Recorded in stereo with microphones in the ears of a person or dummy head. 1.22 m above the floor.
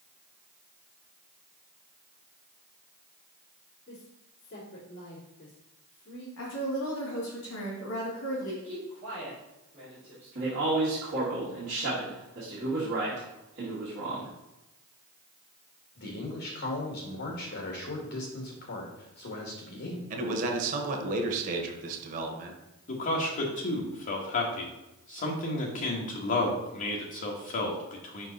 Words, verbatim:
This separate life, this free... After a little, their host returned, but rather curtly. Keep quiet, commanded Tips. And they always quarreled and shouted as to who was right and who was wrong. The English columns marched at a short distance apart, so as to be able... And it was at a somewhat later stage of this development. Lukashka, too, felt happy. Something akin to love made itself felt between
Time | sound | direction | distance
3.9 | a woman speaking | 40° left (ahead or behind) | 2.5 m
6.4 | a woman speaking | 75° left (ahead or behind) | 1.8 m
8.6 | a man speaking | 35° right (ahead or behind) | 3 m
10.3 | a man speaking | 60° right (ahead or behind) | 1.9 m
15.9 | a man speaking | 50° left (ahead or behind) | 2 m
20.1 | a man speaking | 40° right (ahead or behind) | 1.0 m
22.9 | a man speaking | 40° left (ahead or behind) | 1.3 m